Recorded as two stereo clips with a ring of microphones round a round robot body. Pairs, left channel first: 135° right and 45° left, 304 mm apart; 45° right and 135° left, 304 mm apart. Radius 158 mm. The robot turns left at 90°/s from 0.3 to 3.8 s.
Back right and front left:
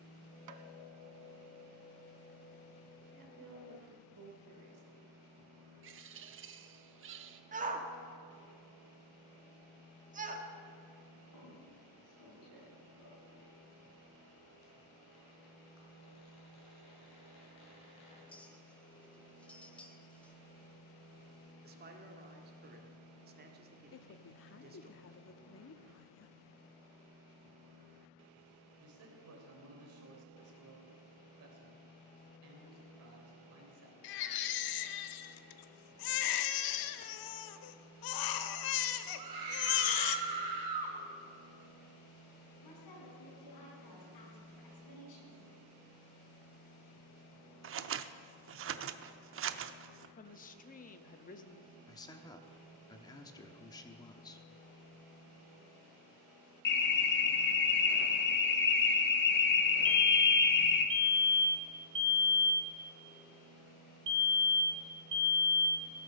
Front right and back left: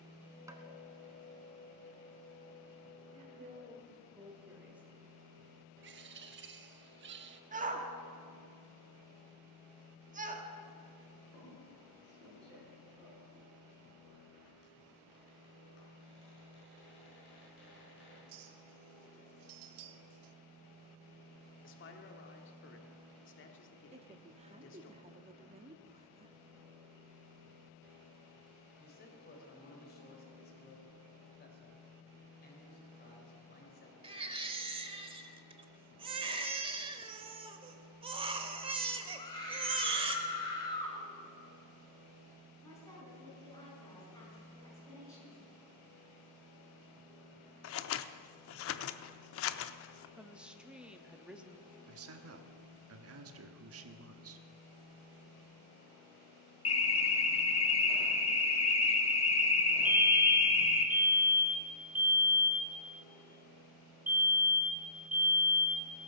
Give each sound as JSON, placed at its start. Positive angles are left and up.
{"t": 0.5, "sound": "tapping", "azimuth_deg": 55, "distance_m": 0.9}
{"t": 3.1, "sound": "a woman speaking", "azimuth_deg": 110, "distance_m": 2.5}
{"t": 5.8, "sound": "a bird", "azimuth_deg": 85, "distance_m": 0.8}
{"t": 7.5, "sound": "a shout", "azimuth_deg": 90, "distance_m": 1.5}
{"t": 11.3, "sound": "a squeak", "azimuth_deg": -100, "distance_m": 6.0}
{"t": 18.3, "sound": "a clink", "azimuth_deg": 140, "distance_m": 1.0}
{"t": 21.6, "sound": "a man speaking", "azimuth_deg": -5, "distance_m": 1.5}
{"t": 23.9, "sound": "a woman speaking", "azimuth_deg": -160, "distance_m": 0.9}
{"t": 28.8, "sound": "a man speaking", "azimuth_deg": 10, "distance_m": 3.5}
{"t": 34.0, "sound": "a baby crying", "azimuth_deg": -150, "distance_m": 0.8}
{"t": 39.2, "sound": "a scream", "azimuth_deg": 30, "distance_m": 6.0}
{"t": 42.6, "sound": "a woman speaking", "azimuth_deg": -125, "distance_m": 4.5}
{"t": 47.6, "sound": "scissors", "azimuth_deg": 0, "distance_m": 0.6}
{"t": 50.2, "sound": "a woman speaking", "azimuth_deg": -140, "distance_m": 0.8}
{"t": 51.9, "sound": "a man speaking", "azimuth_deg": 150, "distance_m": 1.0}
{"t": 56.6, "sound": "an alarm", "azimuth_deg": -105, "distance_m": 1.4}
{"t": 59.9, "sound": "a fire alarm", "azimuth_deg": 80, "distance_m": 3.0}